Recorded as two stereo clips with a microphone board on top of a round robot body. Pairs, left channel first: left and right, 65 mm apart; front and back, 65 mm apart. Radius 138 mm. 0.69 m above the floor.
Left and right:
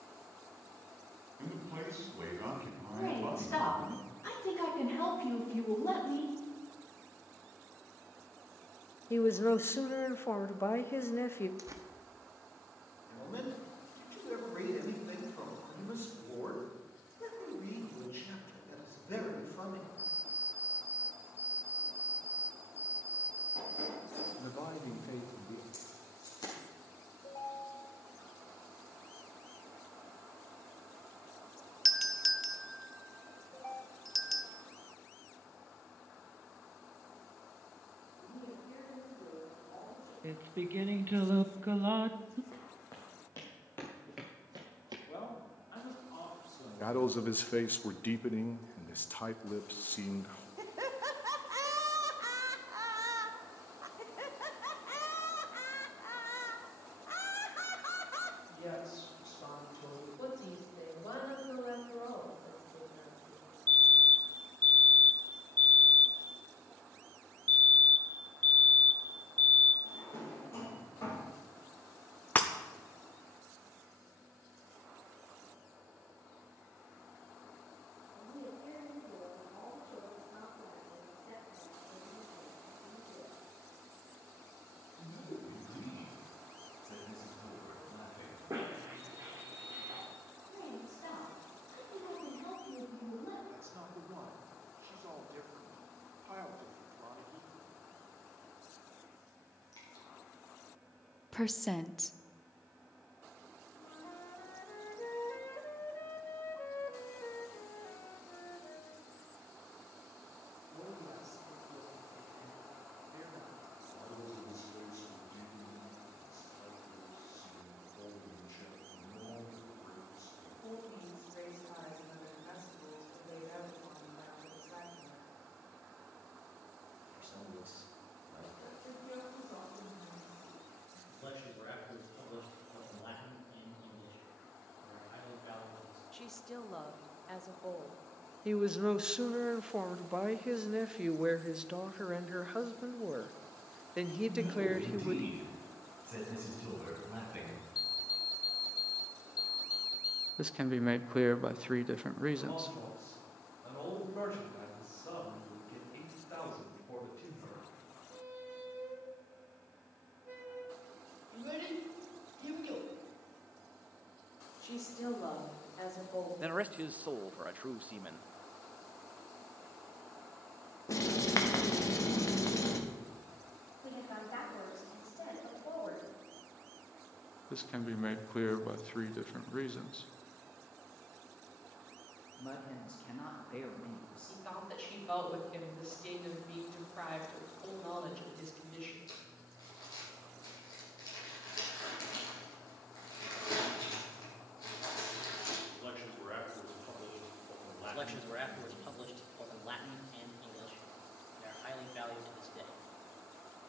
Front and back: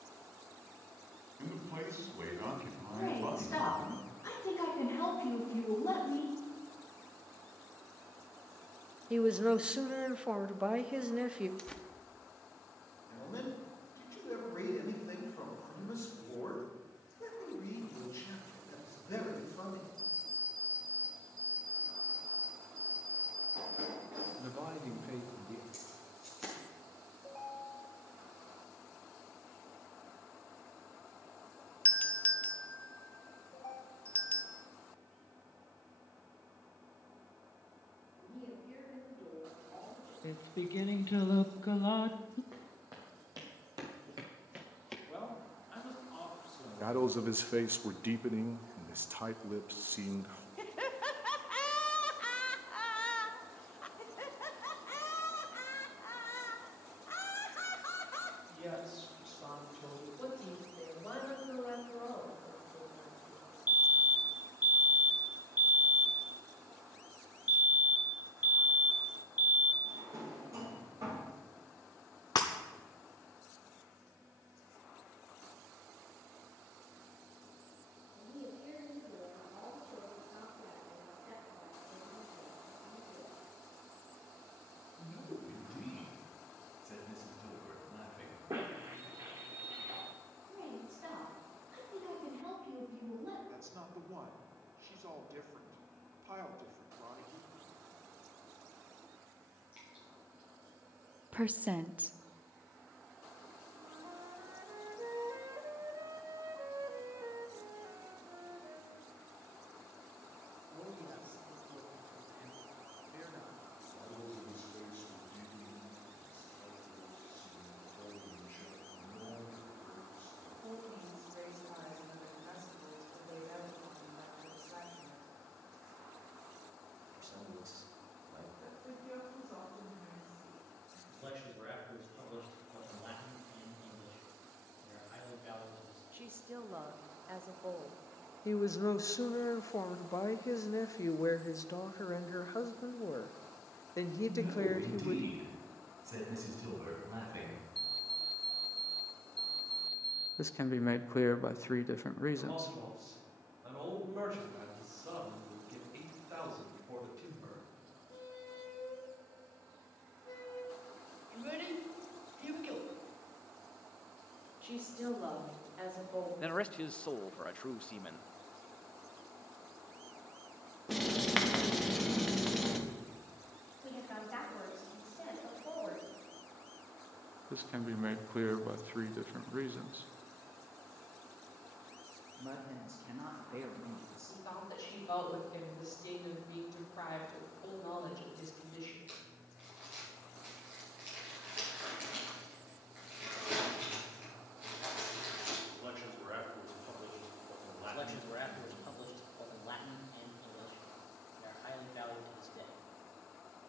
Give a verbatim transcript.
Wait, stop. I think I can help you if you will let me. He was no sooner informed by his nephew. Gentlemen, did you ever read anything from Primus Ward? Let me read you a chapter that is very funny. An abiding faith indeed. It's beginning to look a lot. Well, I must offer some. Shadows of his face were deepening, and his tight lips seemed. Yes, responded Toby. What do you say? Why not go after all? Percent. Lectures were afterwards published both in Latin and English. They are highly valuable. She still loved, as a whole. He was no sooner informed by his nephew where his daughter and her husband were, than he declared no, he would. Said Missus Tilbert, laughing. This can be made clear by three different reasons. Oswald's, an old merchant and his son would give eighty thousand for the timber. You ready? Here we go. She still loved, as a whole. Then rest his soul for a true seaman. We have gone backwards instead of forward. This can be made clear by three different reasons. Mud hens cannot bear maids. He thought that she felt with him the sting of being deprived of full knowledge of his condition. Lectures were afterwards published both in Latin. Lectures were afterwards published both in Latin and English. They are highly valued to this day.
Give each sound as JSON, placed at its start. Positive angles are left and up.
{"t": 1.4, "sound": "a man speaking", "azimuth_deg": -140, "distance_m": 3.0}
{"t": 3.0, "sound": "a woman speaking", "azimuth_deg": 45, "distance_m": 3.0}
{"t": 9.1, "sound": "a woman speaking", "azimuth_deg": 115, "distance_m": 0.9}
{"t": 11.6, "sound": "tearing paper", "azimuth_deg": -75, "distance_m": 1.2}
{"t": 13.1, "sound": "a man speaking", "azimuth_deg": 40, "distance_m": 4.0}
{"t": 20.0, "sound": "an alarm clock", "azimuth_deg": 150, "distance_m": 6.0}
{"t": 24.4, "sound": "a man speaking", "azimuth_deg": 120, "distance_m": 1.4}
{"t": 25.7, "sound": "keys jangling", "azimuth_deg": 90, "distance_m": 6.5}
{"t": 27.2, "sound": "a ringtone", "azimuth_deg": 95, "distance_m": 1.5}
{"t": 31.9, "sound": "a doorbell", "azimuth_deg": 0, "distance_m": 0.9}
{"t": 33.5, "sound": "a ringtone", "azimuth_deg": 20, "distance_m": 2.5}
{"t": 38.1, "sound": "a woman speaking", "azimuth_deg": 95, "distance_m": 5.5}
{"t": 40.2, "sound": "singing", "azimuth_deg": -35, "distance_m": 0.7}
{"t": 42.5, "sound": "footsteps", "azimuth_deg": 135, "distance_m": 3.0}
{"t": 45.1, "sound": "a man speaking", "azimuth_deg": 80, "distance_m": 2.5}
{"t": 46.8, "sound": "a man speaking", "azimuth_deg": 140, "distance_m": 0.6}
{"t": 50.6, "sound": "laughter", "azimuth_deg": -70, "distance_m": 1.2}
{"t": 54.0, "sound": "laughter", "azimuth_deg": 45, "distance_m": 1.2}
{"t": 58.5, "sound": "a woman speaking", "azimuth_deg": 100, "distance_m": 4.0}
{"t": 60.2, "sound": "a woman speaking", "azimuth_deg": 70, "distance_m": 4.0}
{"t": 63.7, "sound": "a fire alarm", "azimuth_deg": 140, "distance_m": 1.8}
{"t": 69.8, "sound": "a drawer", "azimuth_deg": 140, "distance_m": 3.0}
{"t": 72.3, "sound": "breaking glass", "azimuth_deg": 25, "distance_m": 0.6}
{"t": 78.1, "sound": "a woman speaking", "azimuth_deg": 125, "distance_m": 5.5}
{"t": 85.0, "sound": "a man speaking", "azimuth_deg": 95, "distance_m": 5.5}
{"t": 88.5, "sound": "a squeak", "azimuth_deg": -145, "distance_m": 2.5}
{"t": 90.5, "sound": "a woman speaking", "azimuth_deg": 130, "distance_m": 7.5}
{"t": 93.5, "sound": "a man speaking", "azimuth_deg": -140, "distance_m": 2.0}
{"t": 99.7, "sound": "dripping", "azimuth_deg": 110, "distance_m": 4.0}
{"t": 101.3, "sound": "a woman speaking", "azimuth_deg": 175, "distance_m": 0.5}
{"t": 103.8, "sound": "a flute", "azimuth_deg": 145, "distance_m": 0.9}
{"t": 110.7, "sound": "a man speaking", "azimuth_deg": -125, "distance_m": 2.0}
{"t": 113.9, "sound": "a man speaking", "azimuth_deg": 60, "distance_m": 3.5}
{"t": 120.6, "sound": "a woman speaking", "azimuth_deg": 140, "distance_m": 4.5}
{"t": 127.0, "sound": "a man speaking", "azimuth_deg": -155, "distance_m": 2.5}
{"t": 128.6, "sound": "a woman speaking", "azimuth_deg": 95, "distance_m": 3.5}
{"t": 131.1, "sound": "a man speaking", "azimuth_deg": 105, "distance_m": 4.5}
{"t": 136.1, "sound": "a woman speaking", "azimuth_deg": 170, "distance_m": 1.1}
{"t": 138.4, "sound": "a woman speaking", "azimuth_deg": -15, "distance_m": 0.8}
{"t": 144.3, "sound": "a man speaking", "azimuth_deg": -150, "distance_m": 4.5}
{"t": 147.8, "sound": "an alarm clock", "azimuth_deg": 85, "distance_m": 0.7}
{"t": 150.4, "sound": "a man speaking", "azimuth_deg": -20, "distance_m": 0.5}
{"t": 152.4, "sound": "a man speaking", "azimuth_deg": 140, "distance_m": 4.0}
{"t": 158.1, "sound": "a squeak", "azimuth_deg": -25, "distance_m": 1.2}
{"t": 161.3, "sound": "a child speaking", "azimuth_deg": -125, "distance_m": 2.0}
{"t": 164.6, "sound": "a woman speaking", "azimuth_deg": 115, "distance_m": 2.5}
{"t": 166.4, "sound": "a man speaking", "azimuth_deg": -55, "distance_m": 0.5}
{"t": 170.9, "sound": "writing", "azimuth_deg": 90, "distance_m": 1.5}
{"t": 173.8, "sound": "a woman speaking", "azimuth_deg": 85, "distance_m": 6.5}
{"t": 177.5, "sound": "a man speaking", "azimuth_deg": 150, "distance_m": 0.8}
{"t": 182.4, "sound": "a woman speaking", "azimuth_deg": 155, "distance_m": 1.3}
{"t": 184.3, "sound": "a woman speaking", "azimuth_deg": 15, "distance_m": 4.0}
{"t": 189.1, "sound": "crumpling", "azimuth_deg": 115, "distance_m": 3.5}
{"t": 195.7, "sound": "a man speaking", "azimuth_deg": 150, "distance_m": 3.5}
{"t": 197.8, "sound": "a man speaking", "azimuth_deg": 10, "distance_m": 2.5}